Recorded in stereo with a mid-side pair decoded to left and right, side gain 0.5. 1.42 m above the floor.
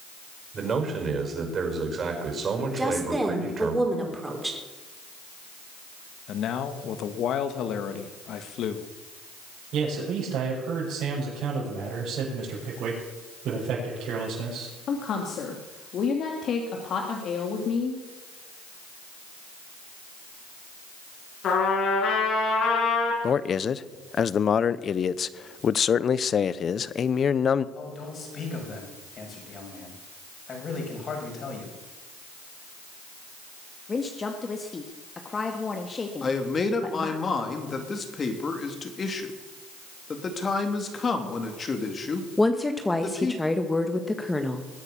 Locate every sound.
0.5 s a man speaking: 45° right, 6 m
2.8 s a woman speaking: 15° right, 4.5 m
6.3 s a man speaking: 65° left, 1.7 m
9.7 s a man speaking: 65° right, 6.5 m
14.9 s a woman speaking: 55° left, 2.5 m
21.4 s a trumpet: 60° left, 8.5 m
23.2 s a man speaking: 45° left, 0.7 m
27.8 s a man speaking: 45° left, 6.5 m
33.9 s a woman speaking: 30° left, 1.8 m
36.2 s a man speaking: 35° left, 3 m
42.4 s a woman speaking: 15° left, 1.3 m